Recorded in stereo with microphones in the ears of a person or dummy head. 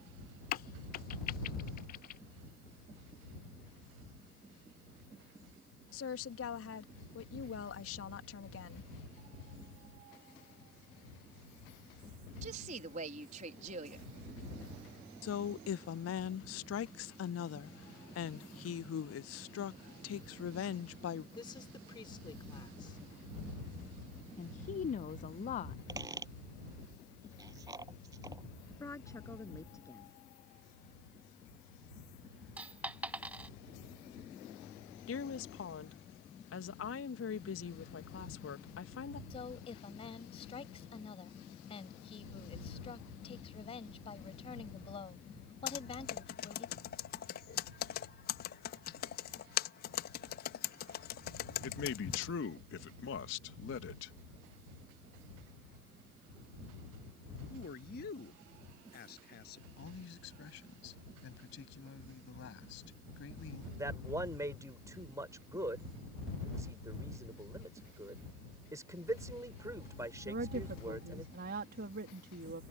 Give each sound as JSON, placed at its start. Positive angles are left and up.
{"t": 0.5, "sound": "a crack", "side_deg": 50}
{"t": 5.9, "sound": "a woman speaking", "side_deg": 80}
{"t": 12.4, "sound": "a woman speaking", "side_deg": -40}
{"t": 15.2, "sound": "a woman speaking", "side_deg": 75}
{"t": 21.4, "sound": "a woman speaking", "side_deg": 25}
{"t": 24.4, "sound": "a woman speaking", "side_deg": 40}
{"t": 25.9, "sound": "a squeak", "side_deg": -20}
{"t": 28.7, "sound": "a woman speaking", "side_deg": 15}
{"t": 32.6, "sound": "a dropped coin", "side_deg": -5}
{"t": 35.1, "sound": "a woman speaking", "side_deg": 70}
{"t": 39.3, "sound": "a woman speaking", "side_deg": 35}
{"t": 45.7, "sound": "typing on a keyboard", "side_deg": 55}
{"t": 51.6, "sound": "a man speaking", "side_deg": 70}
{"t": 57.5, "sound": "a man speaking", "side_deg": 60}
{"t": 59.8, "sound": "a man speaking", "side_deg": 75}
{"t": 63.8, "sound": "a man speaking", "side_deg": -20}
{"t": 70.2, "sound": "a woman speaking", "side_deg": -55}